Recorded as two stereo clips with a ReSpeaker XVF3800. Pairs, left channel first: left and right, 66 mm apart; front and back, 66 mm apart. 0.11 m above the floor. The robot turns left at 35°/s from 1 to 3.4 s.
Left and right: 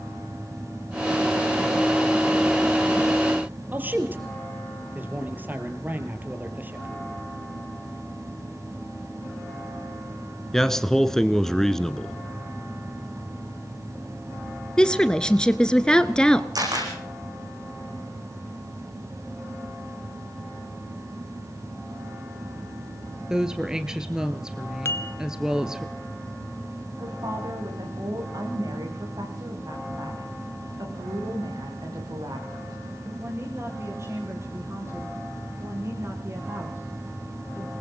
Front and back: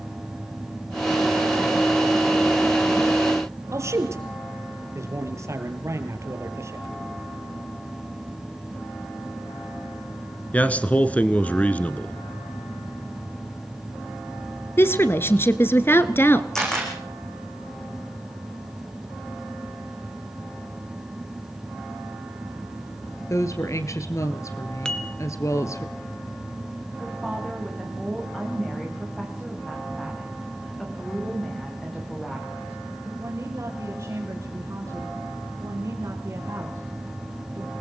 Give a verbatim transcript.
Oh shoot! His warning siren rang after alert the ship. Yes, the whole thing was reasonable. This relationship is without doubt. Those were anxious moments for me, as well as for her father was an old unmarried professor of mathematics, a brutal man and a braggart. One need not be a chamber to be haunted, one need not be a house.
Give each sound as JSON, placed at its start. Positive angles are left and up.
{"t": 3.7, "sound": "a man speaking", "azimuth_deg": -145, "distance_m": 3.0}
{"t": 10.5, "sound": "a man speaking", "azimuth_deg": 20, "distance_m": 1.1}
{"t": 14.8, "sound": "a woman speaking", "azimuth_deg": 20, "distance_m": 1.3}
{"t": 16.6, "sound": "a camera shutter", "azimuth_deg": -80, "distance_m": 9.5}
{"t": 23.3, "sound": "a woman speaking", "azimuth_deg": -10, "distance_m": 2.0}
{"t": 24.9, "sound": "dishes clattering", "azimuth_deg": 75, "distance_m": 1.0}
{"t": 27.0, "sound": "a woman speaking", "azimuth_deg": -85, "distance_m": 9.0}
{"t": 33.2, "sound": "a woman speaking", "azimuth_deg": -130, "distance_m": 6.0}